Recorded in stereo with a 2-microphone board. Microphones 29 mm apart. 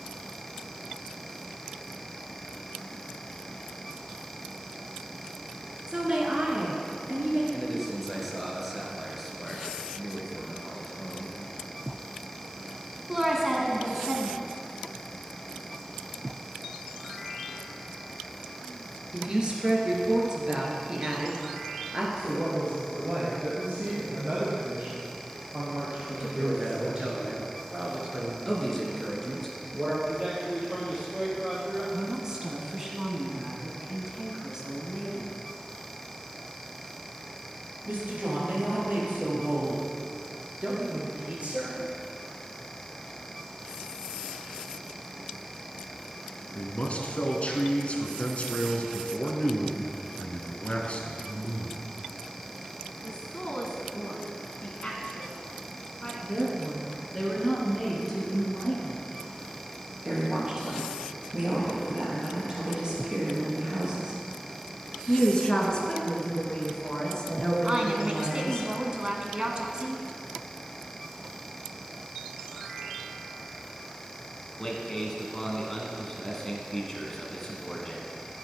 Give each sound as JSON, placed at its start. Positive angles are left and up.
{"t": 5.9, "sound": "a woman speaking", "side_deg": -30, "distance_m": 2.5}
{"t": 7.5, "sound": "a man speaking", "side_deg": -5, "distance_m": 2.0}
{"t": 13.1, "sound": "a woman speaking", "side_deg": -10, "distance_m": 1.1}
{"t": 19.1, "sound": "a woman speaking", "side_deg": -30, "distance_m": 2.0}
{"t": 22.1, "sound": "a woman speaking", "side_deg": -60, "distance_m": 3.0}
{"t": 26.1, "sound": "a man speaking", "side_deg": -25, "distance_m": 2.0}
{"t": 28.4, "sound": "a man speaking", "side_deg": 5, "distance_m": 2.5}
{"t": 30.1, "sound": "a man speaking", "side_deg": -25, "distance_m": 3.5}
{"t": 31.9, "sound": "a woman speaking", "side_deg": -20, "distance_m": 1.7}
{"t": 37.9, "sound": "a woman speaking", "side_deg": -70, "distance_m": 4.0}
{"t": 40.6, "sound": "a man speaking", "side_deg": -45, "distance_m": 3.5}
{"t": 46.5, "sound": "a man speaking", "side_deg": 45, "distance_m": 1.4}
{"t": 53.0, "sound": "a woman speaking", "side_deg": 30, "distance_m": 1.5}
{"t": 56.2, "sound": "a woman speaking", "side_deg": 0, "distance_m": 2.0}
{"t": 60.0, "sound": "a woman speaking", "side_deg": -30, "distance_m": 3.5}
{"t": 65.1, "sound": "a woman speaking", "side_deg": 25, "distance_m": 2.0}
{"t": 67.6, "sound": "a woman speaking", "side_deg": -30, "distance_m": 1.3}
{"t": 74.6, "sound": "a man speaking", "side_deg": 15, "distance_m": 1.7}